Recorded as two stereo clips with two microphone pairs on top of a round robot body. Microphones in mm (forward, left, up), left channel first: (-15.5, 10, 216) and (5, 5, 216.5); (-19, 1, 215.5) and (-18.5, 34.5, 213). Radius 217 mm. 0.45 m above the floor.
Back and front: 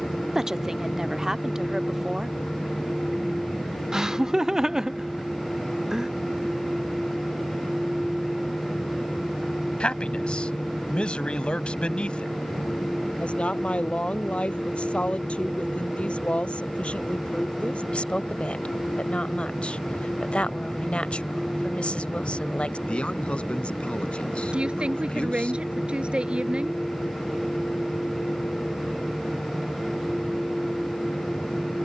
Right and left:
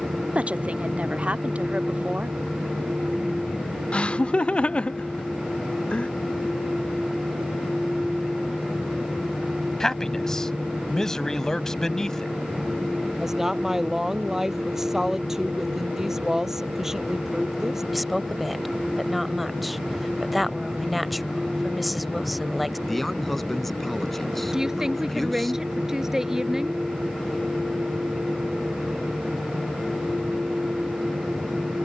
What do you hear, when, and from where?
0.3 s a woman speaking: 50° left
3.9 s laughter: 55° right
9.8 s a man speaking: 165° right
13.2 s a woman speaking: 165° left
17.9 s a woman speaking: 175° left
22.9 s a man speaking: 175° right
24.5 s a woman speaking: 15° left